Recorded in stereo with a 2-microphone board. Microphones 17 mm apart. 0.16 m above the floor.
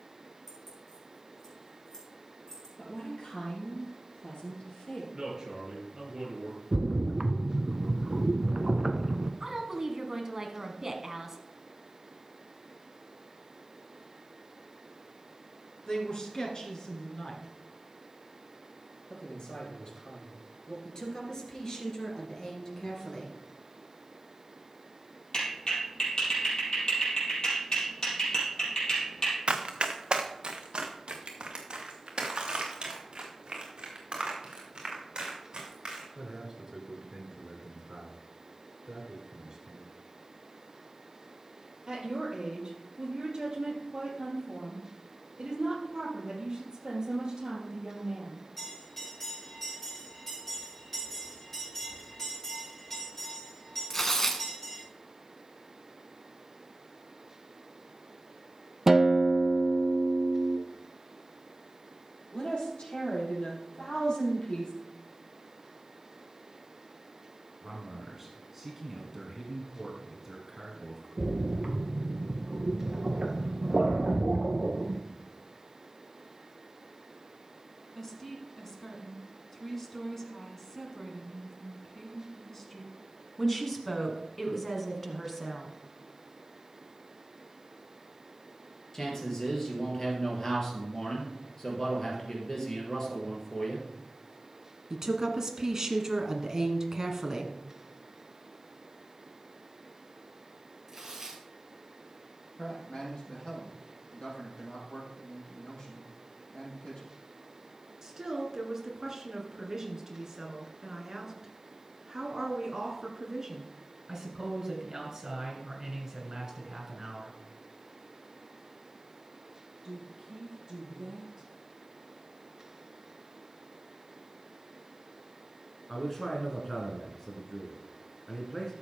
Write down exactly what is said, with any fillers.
But what a kind, pleasant fate. No, Charlie, I'm going to work. I don't believe you're going to like her a bit, Alice. They were sketches in the night. Nothing inside it was kind. Whoopi took up his pea shooter and aimed carefully. Perhaps it's a good thing to let them die. That would finish things. At your age, with your judgment quite unformed, it is not proper that you should spend so much time with a young man. Let us tear it in a thousand pieces. Rum runners, seeking out their hidden port with their cargo of A steep escarpment, three stories high, separated him from the pavement of the street. When she spoke, it was as if to herself. Chances is you won't have no house in the morning, so Bud'll have to get busy and rustle one for you. He took up his pea shooter and aimed carefully. Pratt managed the helm. The governor could not work it into the ocean and pitch it. Still, there was the question of provisions to be settled, and I asked, how are we off for provision? I suppose at the outside, our innings had lasted half an hour. Do Keith do that? I will try another plan then, said the druid, and he placed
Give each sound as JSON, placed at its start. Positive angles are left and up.
{"t": 0.5, "sound": "keys jangling", "side_deg": 25, "distance_m": 3.5}
{"t": 2.8, "sound": "a woman speaking", "side_deg": 70, "distance_m": 4.0}
{"t": 5.1, "sound": "a man speaking", "side_deg": -25, "distance_m": 3.0}
{"t": 6.7, "sound": "a splash", "side_deg": -30, "distance_m": 0.6}
{"t": 9.4, "sound": "a woman speaking", "side_deg": -20, "distance_m": 1.2}
{"t": 15.9, "sound": "a man speaking", "side_deg": 45, "distance_m": 2.0}
{"t": 19.1, "sound": "a man speaking", "side_deg": 60, "distance_m": 3.5}
{"t": 20.9, "sound": "a woman speaking", "side_deg": 40, "distance_m": 3.0}
{"t": 25.3, "sound": "a clap", "side_deg": 50, "distance_m": 4.5}
{"t": 29.5, "sound": "running footsteps", "side_deg": -65, "distance_m": 1.1}
{"t": 36.1, "sound": "a man speaking", "side_deg": -35, "distance_m": 1.9}
{"t": 41.9, "sound": "a woman speaking", "side_deg": -40, "distance_m": 4.0}
{"t": 48.6, "sound": "a bell", "side_deg": 25, "distance_m": 5.0}
{"t": 53.9, "sound": "tearing paper", "side_deg": 25, "distance_m": 0.9}
{"t": 58.9, "sound": "a guitar", "side_deg": -25, "distance_m": 0.9}
{"t": 62.3, "sound": "a woman speaking", "side_deg": 75, "distance_m": 3.5}
{"t": 67.6, "sound": "a man speaking", "side_deg": -10, "distance_m": 1.7}
{"t": 71.2, "sound": "a splash", "side_deg": -50, "distance_m": 1.6}
{"t": 78.0, "sound": "a woman speaking", "side_deg": 20, "distance_m": 1.9}
{"t": 83.4, "sound": "a woman speaking", "side_deg": 15, "distance_m": 1.5}
{"t": 88.9, "sound": "a man speaking", "side_deg": 35, "distance_m": 3.5}
{"t": 94.9, "sound": "a woman speaking", "side_deg": -25, "distance_m": 1.4}
{"t": 100.9, "sound": "tearing paper", "side_deg": -20, "distance_m": 2.5}
{"t": 102.6, "sound": "a man speaking", "side_deg": 60, "distance_m": 4.5}
{"t": 108.0, "sound": "a woman speaking", "side_deg": -25, "distance_m": 2.0}
{"t": 114.1, "sound": "a man speaking", "side_deg": -25, "distance_m": 2.0}
{"t": 119.8, "sound": "a woman speaking", "side_deg": -20, "distance_m": 4.5}
{"t": 125.9, "sound": "a man speaking", "side_deg": 25, "distance_m": 1.5}